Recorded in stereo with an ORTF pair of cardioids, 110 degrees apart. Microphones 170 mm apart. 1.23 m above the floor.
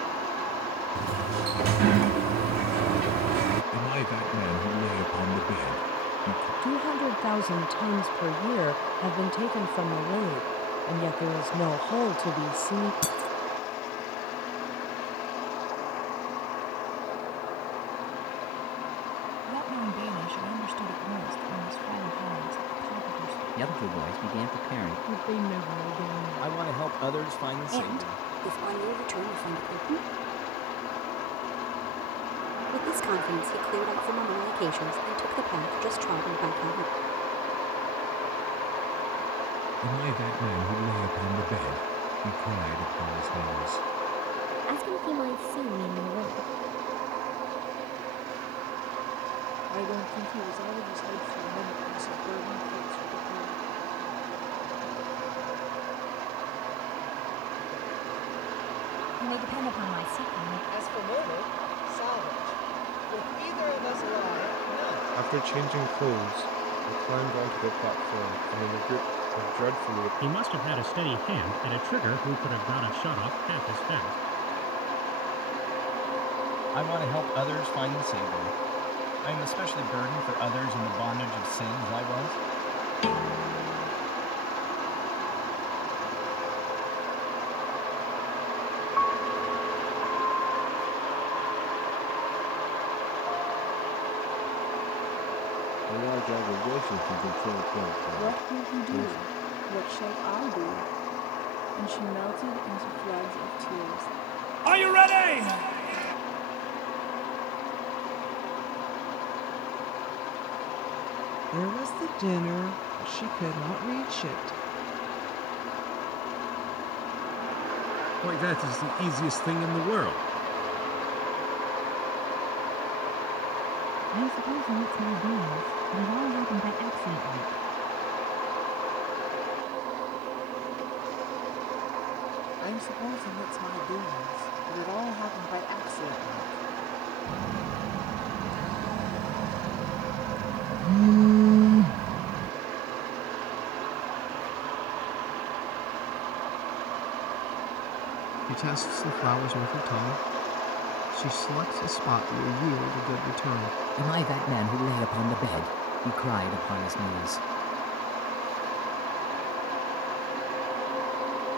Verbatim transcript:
Am I that man who lay upon the bed? two hundred thousand tons per year have been taken from the lake, and yet there is no hole to be seen. Without knowing Danish, I understood at once that we must follow Hans at the top of our speed. The other two boys began preparing. But they never again. I want to help others find the safety. If on your return you find it open. With this confidence, he cleared out from among the occasions and took the path just trodden by Calvin. Am I that man who lay upon the bed? He cried upon his knees. Ask him if he might see me in the room. I don't think he was out of his head for a minute, Missus Burton. You may depend upon my second. As for murder, salvage. With either of us alive, none. After changing clothes, we climbed onto the platform, and in a grip of dreadfully... He must have had a steady hand and a trigger who could have got a shot off half as fast. I want to help others find the Savior. I am especially burdened for others in the bondage of sin as I was. A large obligation to control Clark. What will he do? What shall I do? And she melted into floods of tears. Are you ready? There was the dinner, but she could not reach it. Why, that is the easiest thing in the world. I suppose he meets my beings, but it all happened by accident like. I'm supposing it's my doings, but it all happened by accident like. She tests the flowers with her tongue. She selects a spot that will yield a good return. Am I that man who lay upon the bed? He cried upon his knees.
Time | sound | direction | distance
0.9 | a sliding door | 65° right | ?
3.7 | a man speaking | 70° left | ?
6.6 | a woman speaking | 30° left | ?
13.0 | breaking glass | 30° left | ?
19.5 | a woman speaking | 50° right | ?
23.6 | a man speaking | 55° left | ?
25.1 | a woman speaking | 70° left | ?
26.4 | a man speaking | 20° left | ?
27.7 | a woman speaking | 70° right | ?
32.7 | a woman speaking | 55° right | ?
39.8 | a man speaking | 55° right | ?
44.7 | a woman speaking | 40° right | ?
49.7 | a woman speaking | 70° right | ?
59.2 | a woman speaking | 20° right | ?
60.7 | a woman speaking | 45° left | ?
65.2 | a man speaking | 65° right | ?
70.2 | a man speaking | 40° right | ?
76.7 | a man speaking | 5° left | ?
83.0 | a piano | 40° left | ?
89.0 | a piano | 5° left | ?
95.9 | a man speaking | 55° left | ?
98.2 | a woman speaking | 60° left | ?
104.7 | a shout | 55° right | ?
111.5 | a woman speaking | 5° left | ?
118.2 | a man speaking | 5° left | ?
124.1 | a woman speaking | 50° right | ?
132.6 | a woman speaking | 25° left | ?
137.3 | a phone buzzing | 65° right | ?
148.5 | a man speaking | 65° left | ?
154.0 | a man speaking | 20° left | ?